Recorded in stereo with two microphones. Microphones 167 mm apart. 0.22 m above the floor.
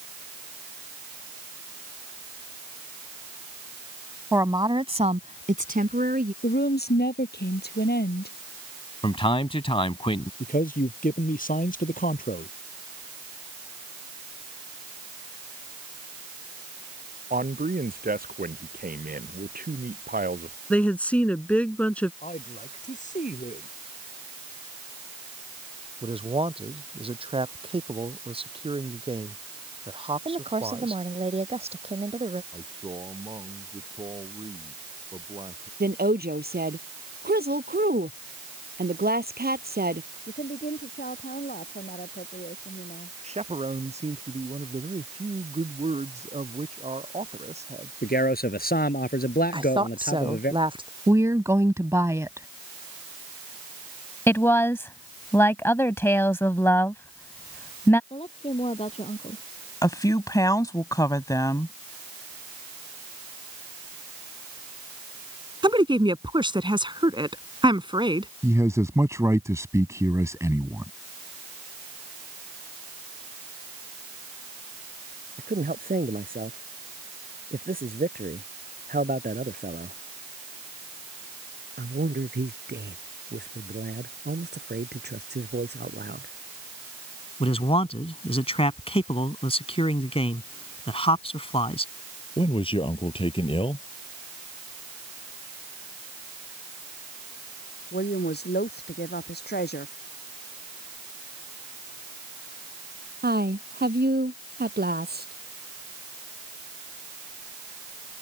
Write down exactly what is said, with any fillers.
For a moderate sum, it's temporary. The rooms never came to an end. From time to time, Quentin. Because you've given me signs to the contrary. On Brian's desk when he came in were two neat piles of... They had seen a big bunch of... I'd like to see them. What is wanted is a trap capable of securing the game that Hops In the course flies. of the morning, Lady Augusta came into the room. I saw among the tall reeds a black... Then Ojo said, Grizzle grew. And the glass cat said, You can begin to sell town lot for that appropriation, you know. Chaperone seems to be one of the very few good words of which our authoress had. Figueros of Assam offers a black goat on the top so. of a... Ver laughed. We're going to buy it. It was, like other tales of love... Well, let's hear more about your uncle. A few pounds will cover them. Somebody gave me a push that has hurt it, I'm afraid. He has as much right to speak here as anyone. I couldn't help saying to myself, if this is victory, how about that other fellow? I wonder if he's dead, whispered the lad, almost afraid to trust his voice out loud. What is wanted is a trap capable of securing the game that hops or flies. When was your uncle taken ill? William was loath to give up his treasure. Hi, have you, at last,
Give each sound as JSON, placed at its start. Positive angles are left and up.
{"t": 4.3, "sound": "a woman speaking", "side_deg": -15}
{"t": 6.4, "sound": "a woman speaking", "side_deg": 75}
{"t": 9.0, "sound": "a man speaking", "side_deg": 30}
{"t": 10.4, "sound": "a man speaking", "side_deg": 55}
{"t": 17.3, "sound": "a man speaking", "side_deg": -60}
{"t": 20.7, "sound": "a woman speaking", "side_deg": 10}
{"t": 22.2, "sound": "a man speaking", "side_deg": 50}
{"t": 26.0, "sound": "a man speaking", "side_deg": -35}
{"t": 30.2, "sound": "a woman speaking", "side_deg": -35}
{"t": 32.5, "sound": "a man speaking", "side_deg": -30}
{"t": 35.8, "sound": "a woman speaking", "side_deg": -70}
{"t": 40.3, "sound": "a woman speaking", "side_deg": 60}
{"t": 43.2, "sound": "a man speaking", "side_deg": -40}
{"t": 48.0, "sound": "a man speaking", "side_deg": 65}
{"t": 49.5, "sound": "a woman speaking", "side_deg": -30}
{"t": 51.1, "sound": "a woman speaking", "side_deg": -20}
{"t": 54.3, "sound": "a woman speaking", "side_deg": 15}
{"t": 58.1, "sound": "a woman speaking", "side_deg": 35}
{"t": 59.8, "sound": "a woman speaking", "side_deg": 20}
{"t": 65.6, "sound": "a woman speaking", "side_deg": -30}
{"t": 68.4, "sound": "a man speaking", "side_deg": -15}
{"t": 75.4, "sound": "a man speaking", "side_deg": -60}
{"t": 81.8, "sound": "a man speaking", "side_deg": -85}
{"t": 87.4, "sound": "a man speaking", "side_deg": 35}
{"t": 92.4, "sound": "a man speaking", "side_deg": 30}
{"t": 97.9, "sound": "a woman speaking", "side_deg": 80}
{"t": 103.2, "sound": "a woman speaking", "side_deg": -70}